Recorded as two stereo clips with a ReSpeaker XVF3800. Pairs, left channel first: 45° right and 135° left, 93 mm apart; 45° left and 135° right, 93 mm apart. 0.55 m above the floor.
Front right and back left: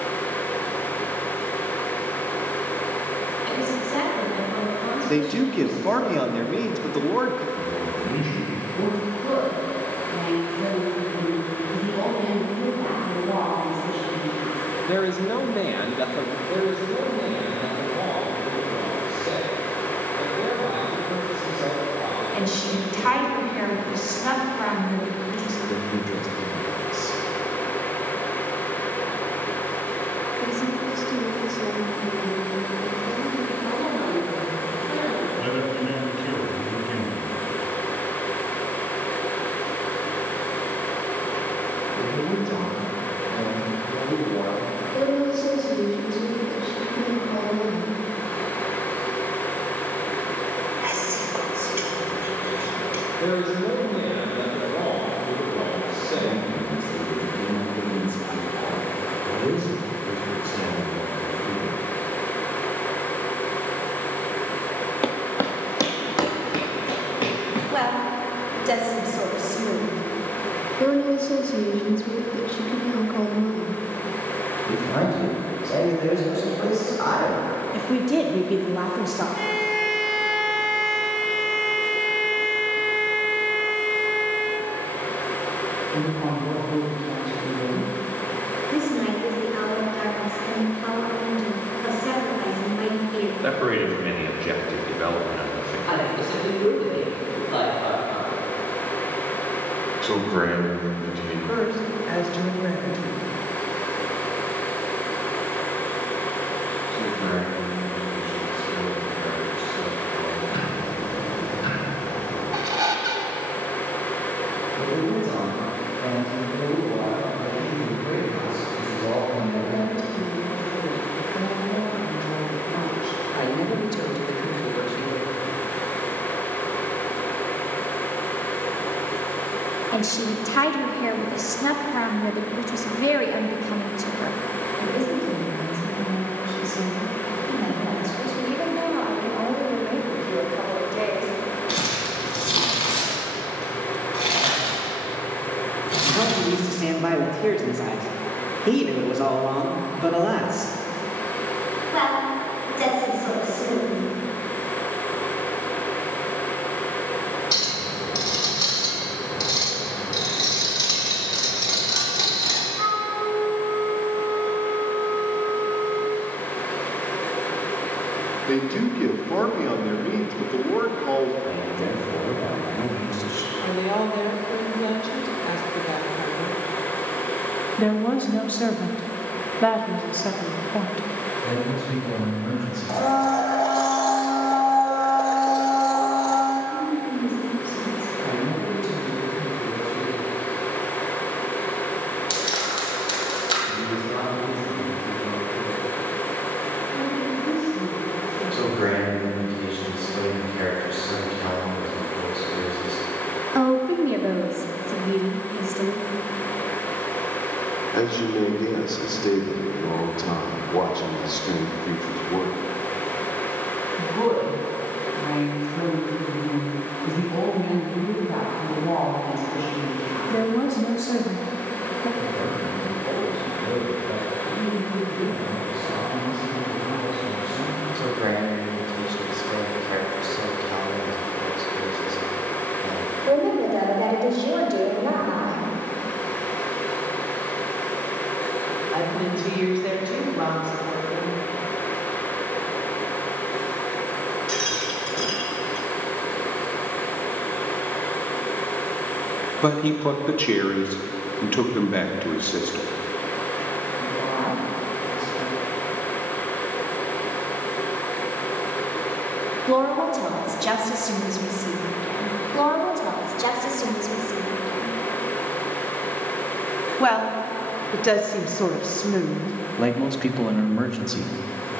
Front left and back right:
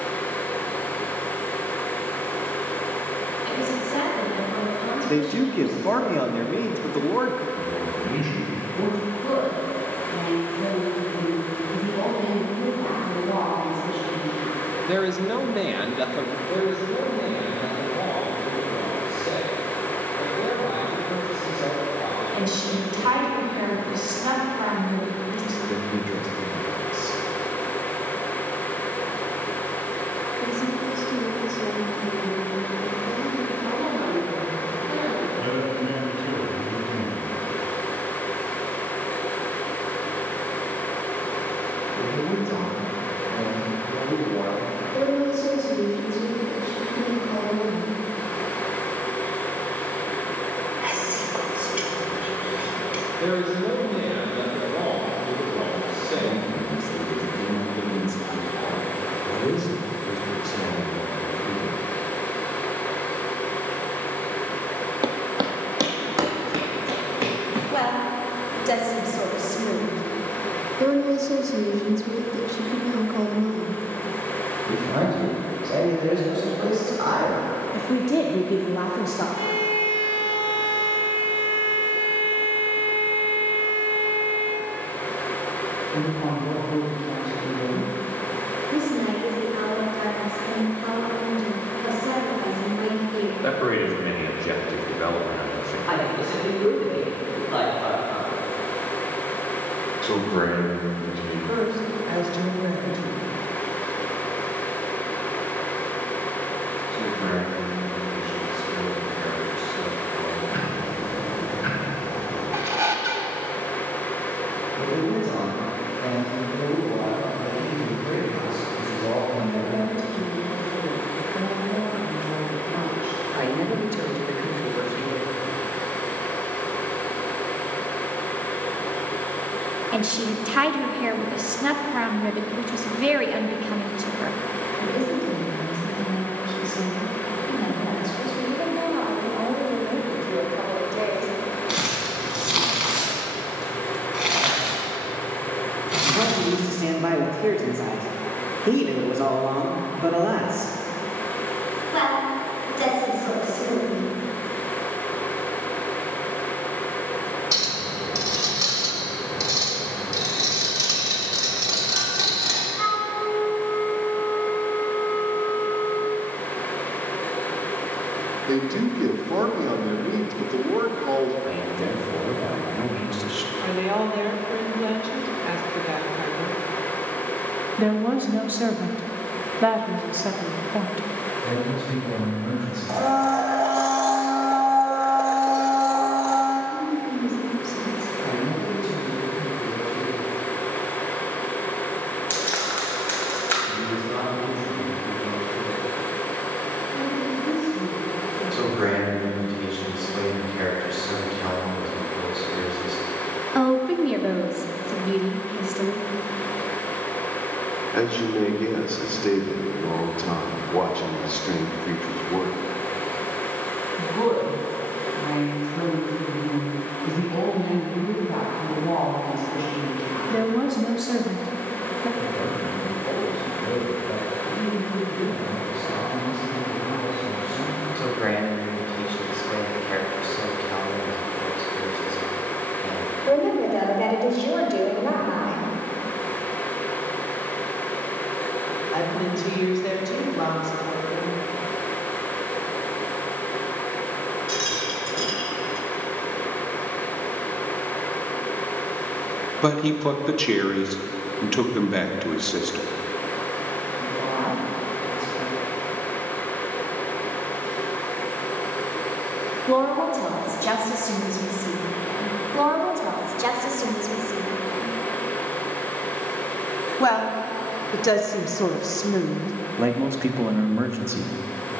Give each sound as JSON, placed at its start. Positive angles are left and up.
{"t": 3.4, "sound": "a woman speaking", "azimuth_deg": 35, "distance_m": 3.5}
{"t": 5.1, "sound": "a man speaking", "azimuth_deg": 25, "distance_m": 0.7}
{"t": 7.6, "sound": "a man speaking", "azimuth_deg": -45, "distance_m": 3.5}
{"t": 9.1, "sound": "a woman speaking", "azimuth_deg": 40, "distance_m": 2.5}
{"t": 14.8, "sound": "a man speaking", "azimuth_deg": -60, "distance_m": 0.6}
{"t": 16.5, "sound": "a man speaking", "azimuth_deg": 65, "distance_m": 1.6}
{"t": 22.3, "sound": "a woman speaking", "azimuth_deg": -120, "distance_m": 2.0}
{"t": 25.7, "sound": "a man speaking", "azimuth_deg": -70, "distance_m": 0.9}
{"t": 30.4, "sound": "a woman speaking", "azimuth_deg": 40, "distance_m": 1.3}
{"t": 33.6, "sound": "a woman speaking", "azimuth_deg": -75, "distance_m": 4.0}
{"t": 35.4, "sound": "a man speaking", "azimuth_deg": -130, "distance_m": 1.6}
{"t": 42.0, "sound": "a man speaking", "azimuth_deg": -15, "distance_m": 3.0}
{"t": 44.9, "sound": "a woman speaking", "azimuth_deg": -15, "distance_m": 3.0}
{"t": 50.8, "sound": "whispering", "azimuth_deg": 165, "distance_m": 1.1}
{"t": 53.2, "sound": "a man speaking", "azimuth_deg": -60, "distance_m": 1.7}
{"t": 56.1, "sound": "a man speaking", "azimuth_deg": 20, "distance_m": 1.7}
{"t": 59.2, "sound": "a man speaking", "azimuth_deg": 75, "distance_m": 2.0}
{"t": 65.0, "sound": "footsteps", "azimuth_deg": -120, "distance_m": 0.8}
{"t": 67.7, "sound": "a woman speaking", "azimuth_deg": 60, "distance_m": 1.9}
{"t": 70.8, "sound": "a woman speaking", "azimuth_deg": -110, "distance_m": 1.0}
{"t": 74.7, "sound": "a man speaking", "azimuth_deg": -100, "distance_m": 2.5}
{"t": 77.7, "sound": "a woman speaking", "azimuth_deg": 50, "distance_m": 0.7}
{"t": 79.4, "sound": "a violin", "azimuth_deg": 45, "distance_m": 0.6}
{"t": 85.9, "sound": "a man speaking", "azimuth_deg": 55, "distance_m": 1.6}
{"t": 88.7, "sound": "a woman speaking", "azimuth_deg": -135, "distance_m": 1.8}
{"t": 93.4, "sound": "a man speaking", "azimuth_deg": 65, "distance_m": 1.4}
{"t": 95.9, "sound": "a man speaking", "azimuth_deg": -30, "distance_m": 3.5}
{"t": 100.0, "sound": "a man speaking", "azimuth_deg": 50, "distance_m": 1.6}
{"t": 101.5, "sound": "a woman speaking", "azimuth_deg": -120, "distance_m": 1.7}
{"t": 106.9, "sound": "a man speaking", "azimuth_deg": -50, "distance_m": 4.0}
{"t": 110.5, "sound": "ticking", "azimuth_deg": -25, "distance_m": 2.5}
{"t": 112.5, "sound": "a squeak", "azimuth_deg": 170, "distance_m": 1.0}
{"t": 114.8, "sound": "a man speaking", "azimuth_deg": 20, "distance_m": 3.0}
{"t": 119.4, "sound": "a woman speaking", "azimuth_deg": -70, "distance_m": 2.5}
{"t": 123.3, "sound": "a man speaking", "azimuth_deg": -75, "distance_m": 1.3}
{"t": 129.9, "sound": "a woman speaking", "azimuth_deg": -65, "distance_m": 0.7}
{"t": 134.8, "sound": "a woman speaking", "azimuth_deg": 75, "distance_m": 2.5}
{"t": 138.4, "sound": "a woman speaking", "azimuth_deg": -155, "distance_m": 1.3}
{"t": 141.7, "sound": "crumpling", "azimuth_deg": -55, "distance_m": 2.0}
{"t": 146.0, "sound": "a man speaking", "azimuth_deg": -150, "distance_m": 1.1}
{"t": 151.9, "sound": "a woman speaking", "azimuth_deg": 25, "distance_m": 4.5}
{"t": 157.5, "sound": "a clink", "azimuth_deg": -85, "distance_m": 1.4}
{"t": 162.8, "sound": "a flute", "azimuth_deg": 100, "distance_m": 1.3}
{"t": 168.5, "sound": "a man speaking", "azimuth_deg": -115, "distance_m": 0.9}
{"t": 171.4, "sound": "a man speaking", "azimuth_deg": -50, "distance_m": 1.2}
{"t": 173.6, "sound": "a woman speaking", "azimuth_deg": -65, "distance_m": 1.1}
{"t": 177.8, "sound": "a woman speaking", "azimuth_deg": -95, "distance_m": 0.6}
{"t": 181.4, "sound": "a man speaking", "azimuth_deg": -95, "distance_m": 3.5}
{"t": 182.9, "sound": "a blender", "azimuth_deg": -75, "distance_m": 1.1}
{"t": 186.7, "sound": "a woman speaking", "azimuth_deg": 20, "distance_m": 1.9}
{"t": 188.2, "sound": "a man speaking", "azimuth_deg": 80, "distance_m": 3.5}
{"t": 192.3, "sound": "frying", "azimuth_deg": -20, "distance_m": 2.0}
{"t": 193.7, "sound": "a man speaking", "azimuth_deg": -75, "distance_m": 4.0}
{"t": 196.9, "sound": "a woman speaking", "azimuth_deg": 35, "distance_m": 1.5}
{"t": 198.5, "sound": "a man speaking", "azimuth_deg": -50, "distance_m": 4.5}
{"t": 203.6, "sound": "a woman speaking", "azimuth_deg": 150, "distance_m": 0.9}
{"t": 207.9, "sound": "a man speaking", "azimuth_deg": -25, "distance_m": 1.0}
{"t": 214.0, "sound": "a woman speaking", "azimuth_deg": 10, "distance_m": 3.0}
{"t": 220.3, "sound": "a woman speaking", "azimuth_deg": -55, "distance_m": 0.9}
{"t": 222.2, "sound": "a man speaking", "azimuth_deg": 90, "distance_m": 2.0}
{"t": 227.9, "sound": "a man speaking", "azimuth_deg": 110, "distance_m": 1.4}
{"t": 233.3, "sound": "a woman speaking", "azimuth_deg": 95, "distance_m": 1.9}
{"t": 238.9, "sound": "a woman speaking", "azimuth_deg": 65, "distance_m": 1.9}
{"t": 244.5, "sound": "a rattle", "azimuth_deg": -125, "distance_m": 1.2}
{"t": 249.6, "sound": "a man speaking", "azimuth_deg": -30, "distance_m": 0.7}
{"t": 254.0, "sound": "a woman speaking", "azimuth_deg": -80, "distance_m": 3.0}
{"t": 259.7, "sound": "a woman speaking", "azimuth_deg": 55, "distance_m": 1.3}
{"t": 262.5, "sound": "a woman speaking", "azimuth_deg": -80, "distance_m": 1.2}
{"t": 267.0, "sound": "a woman speaking", "azimuth_deg": 25, "distance_m": 0.8}
{"t": 269.8, "sound": "a man speaking", "azimuth_deg": -120, "distance_m": 0.6}